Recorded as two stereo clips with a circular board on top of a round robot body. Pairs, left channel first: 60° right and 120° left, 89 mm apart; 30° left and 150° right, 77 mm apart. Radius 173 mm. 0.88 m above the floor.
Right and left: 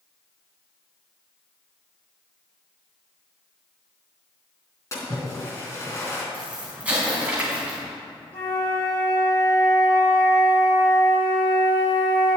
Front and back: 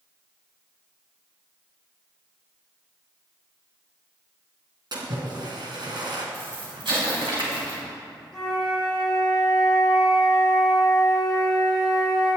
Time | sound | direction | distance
4.9 | a splash | 120° right | 3 m
6.3 | an explosion | 165° right | 5.5 m
8.3 | a flute | 55° right | 5.5 m